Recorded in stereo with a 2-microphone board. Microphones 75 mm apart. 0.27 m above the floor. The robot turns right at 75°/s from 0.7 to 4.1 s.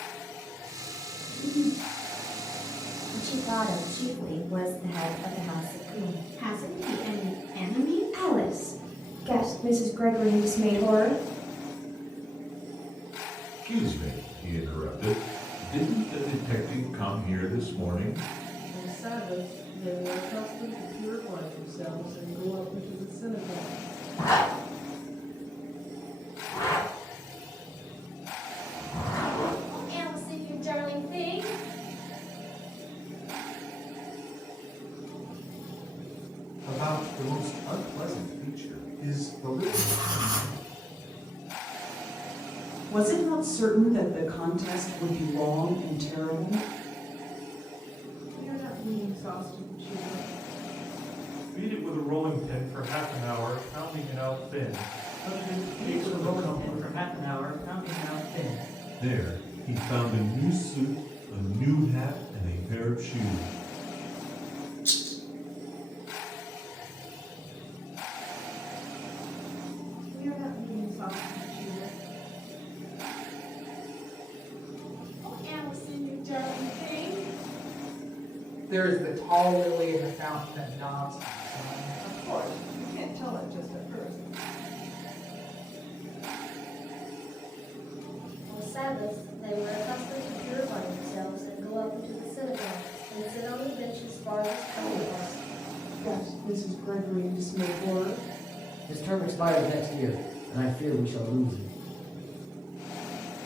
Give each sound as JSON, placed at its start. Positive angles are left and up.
{"t": 1.3, "sound": "a giggle", "azimuth_deg": 140, "distance_m": 0.7}
{"t": 3.1, "sound": "a woman speaking", "azimuth_deg": 70, "distance_m": 1.1}
{"t": 6.4, "sound": "a woman speaking", "side_deg": 35, "distance_m": 2.0}
{"t": 8.1, "sound": "a woman speaking", "side_deg": -5, "distance_m": 1.0}
{"t": 13.7, "sound": "a man speaking", "side_deg": 5, "distance_m": 1.4}
{"t": 18.7, "sound": "a woman speaking", "side_deg": -20, "distance_m": 1.2}
{"t": 24.2, "sound": "a zipper", "side_deg": 45, "distance_m": 0.8}
{"t": 29.7, "sound": "a woman speaking", "side_deg": 20, "distance_m": 1.7}
{"t": 36.6, "sound": "a man speaking", "side_deg": 45, "distance_m": 2.0}
{"t": 39.7, "sound": "writing", "side_deg": -65, "distance_m": 0.8}
{"t": 42.9, "sound": "a woman speaking", "side_deg": 0, "distance_m": 1.0}
{"t": 48.3, "sound": "a woman speaking", "side_deg": 25, "distance_m": 1.3}
{"t": 51.5, "sound": "a man speaking", "side_deg": -20, "distance_m": 1.3}
{"t": 55.8, "sound": "a man speaking", "side_deg": 40, "distance_m": 1.8}
{"t": 59.0, "sound": "a man speaking", "side_deg": -20, "distance_m": 1.4}
{"t": 64.8, "sound": "a rattle", "side_deg": 30, "distance_m": 0.6}
{"t": 70.1, "sound": "a woman speaking", "side_deg": -20, "distance_m": 1.1}
{"t": 75.2, "sound": "a woman speaking", "side_deg": 25, "distance_m": 1.7}
{"t": 78.7, "sound": "a woman speaking", "side_deg": -35, "distance_m": 1.5}
{"t": 82.0, "sound": "a woman speaking", "side_deg": 30, "distance_m": 1.9}
{"t": 88.5, "sound": "a woman speaking", "side_deg": 25, "distance_m": 1.1}
{"t": 94.7, "sound": "a woman speaking", "side_deg": 35, "distance_m": 1.7}
{"t": 98.9, "sound": "a man speaking", "side_deg": 20, "distance_m": 0.9}